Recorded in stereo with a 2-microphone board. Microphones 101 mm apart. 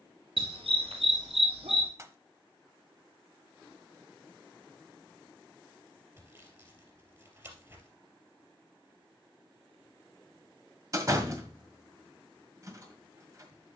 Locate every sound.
0.4 s a dog barking: 75° right (ahead or behind), 1.5 m; by 1.9 s 90° right, 3.5 m
2.0 s a pop: 30° right (ahead or behind), 0.6 m
6.2 s sawing: 30° right (ahead or behind), 3 m
10.9 s a door slam: 35° right (ahead or behind), 1.7 m